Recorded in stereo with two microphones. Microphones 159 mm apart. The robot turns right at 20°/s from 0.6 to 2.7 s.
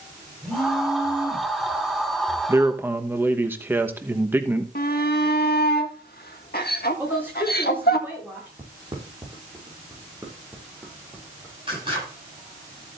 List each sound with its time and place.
0.4 s a phone buzzing: 5° left (ahead or behind), 4 m; by 1.5 s 15° right (ahead or behind), 4 m
2.5 s a man speaking: 15° right (ahead or behind), 1.2 m; by 4.7 s 10° right (ahead or behind), 1.2 m
4.8 s a shout: 70° left (ahead or behind), 1.5 m
7.0 s a woman speaking: 10° right (ahead or behind), 10 m
8.6 s footsteps: 30° right (ahead or behind), 5.5 m; by 11.6 s 5° right (ahead or behind), 6 m
11.7 s scissors: 30° right (ahead or behind), 9.5 m